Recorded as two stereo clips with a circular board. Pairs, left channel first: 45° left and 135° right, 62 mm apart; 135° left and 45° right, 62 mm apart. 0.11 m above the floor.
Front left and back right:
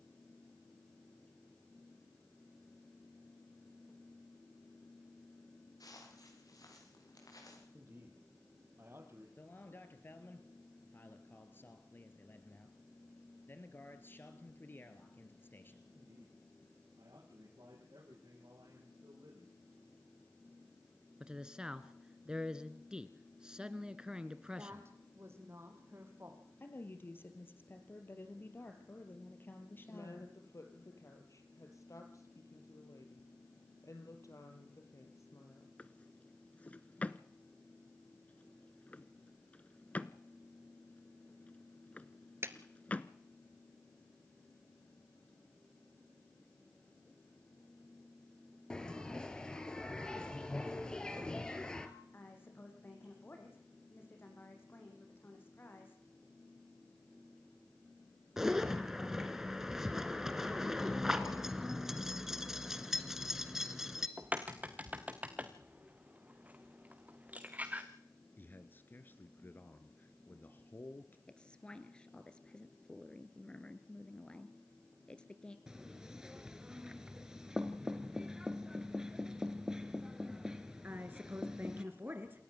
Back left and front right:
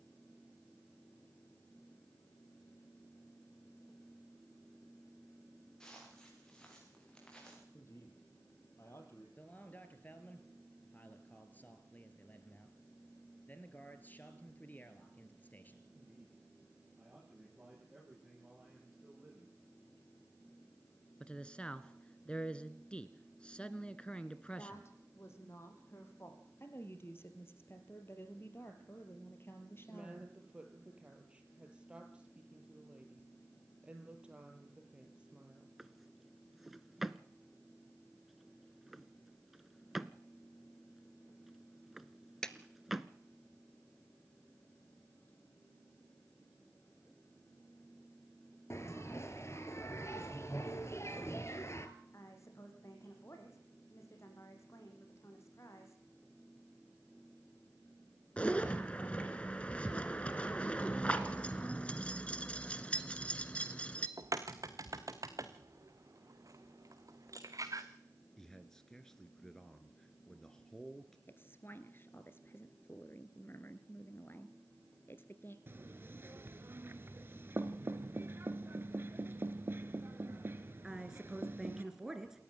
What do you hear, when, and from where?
5.8 s footsteps: 55° left, 8 m; by 7.6 s 60° left, 8.5 m
7.7 s a man speaking: straight behind, 4.5 m
9.4 s a man speaking: 85° left, 2.5 m
15.9 s a man speaking: 115° right, 6.5 m
21.2 s a man speaking: 170° left, 1.1 m
24.6 s a woman speaking: straight behind, 5 m
26.6 s a woman speaking: 95° left, 3 m
29.9 s a woman speaking: 25° left, 3.5 m
35.8 s a drawer: 40° left, 0.7 m
42.4 s a clap: 150° right, 1.1 m
48.7 s a bell: 120° left, 1.8 m
52.1 s a woman speaking: 100° left, 5.5 m
58.4 s a zipper: 155° left, 1.4 m
64.2 s a crack: 70° right, 2 m
68.4 s a man speaking: 60° left, 1.4 m
71.3 s a woman speaking: 110° left, 1.4 m
75.7 s knocking: 60° right, 1.2 m
80.8 s a woman speaking: 120° right, 1.9 m